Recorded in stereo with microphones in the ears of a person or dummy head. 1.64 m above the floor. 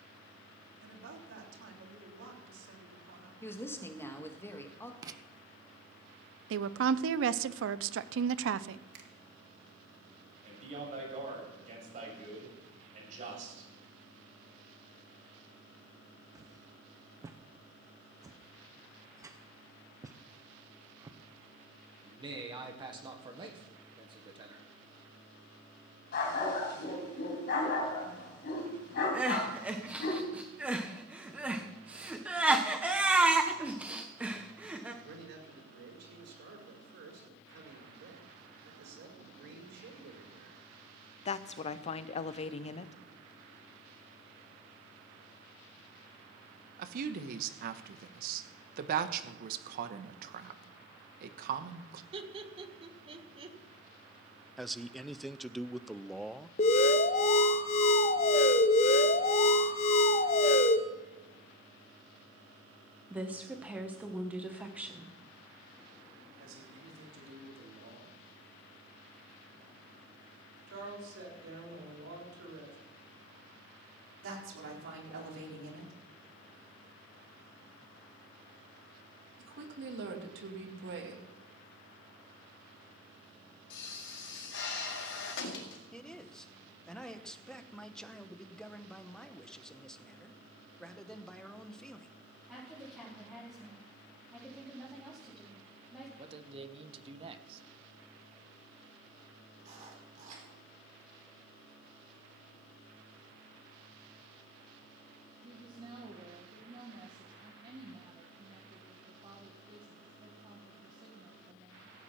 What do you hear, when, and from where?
0.8 s a woman speaking: 85° right, 3.5 m
3.4 s a woman speaking: 10° left (ahead or behind), 1.8 m
5.0 s writing: 25° right (ahead or behind), 1.1 m
6.5 s a woman speaking: 80° right, 0.6 m
8.9 s a finger snap: 65° right (ahead or behind), 2 m
10.4 s a man speaking: 50° right (ahead or behind), 7.5 m
16.4 s a whoosh: 15° right (ahead or behind), 0.7 m
22.0 s a man speaking: 25° right (ahead or behind), 1.7 m
26.1 s a dog barking: 60° left (ahead or behind), 3.5 m
29.1 s crying: 5° right (ahead or behind), 1.2 m
35.0 s a man speaking: 65° right (ahead or behind), 5 m
41.2 s a woman speaking: 35° left (ahead or behind), 0.6 m
46.8 s a woman speaking: 55° right (ahead or behind), 1.1 m
52.1 s laughter: 35° right (ahead or behind), 1.9 m
54.6 s a man speaking: 5° right (ahead or behind), 0.5 m
56.6 s an alarm: 35° left (ahead or behind), 0.9 m
63.1 s a woman speaking: 5° right (ahead or behind), 1.4 m
66.4 s a man speaking: 85° right, 4 m
70.7 s a woman speaking: 80° right, 7.5 m
74.2 s a woman speaking: 85° right, 5 m
79.4 s a woman speaking: 65° right (ahead or behind), 2.5 m
83.7 s a pop: 65° left (ahead or behind), 2.0 m
85.9 s a man speaking: centre (ahead or behind), 1.0 m
92.5 s a woman speaking: 5° right (ahead or behind), 4 m
96.2 s a man speaking: 35° right (ahead or behind), 1.3 m
99.6 s writing: 50° right (ahead or behind), 5 m
105.4 s a woman speaking: 35° right (ahead or behind), 1.8 m